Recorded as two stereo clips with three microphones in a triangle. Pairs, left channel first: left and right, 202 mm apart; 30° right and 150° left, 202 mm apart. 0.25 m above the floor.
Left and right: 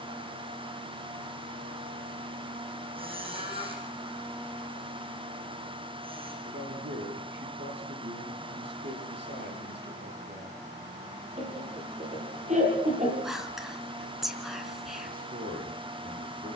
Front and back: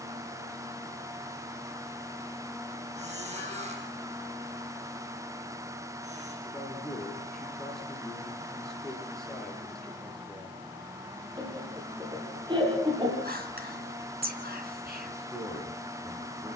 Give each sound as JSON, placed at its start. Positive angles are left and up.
{"t": 3.0, "sound": "a squeak", "azimuth_deg": -155, "distance_m": 5.5}
{"t": 6.4, "sound": "a man speaking", "azimuth_deg": -120, "distance_m": 5.5}
{"t": 11.4, "sound": "laughter", "azimuth_deg": -145, "distance_m": 5.5}
{"t": 13.2, "sound": "whispering", "azimuth_deg": 180, "distance_m": 3.0}
{"t": 15.1, "sound": "a man speaking", "azimuth_deg": -135, "distance_m": 9.5}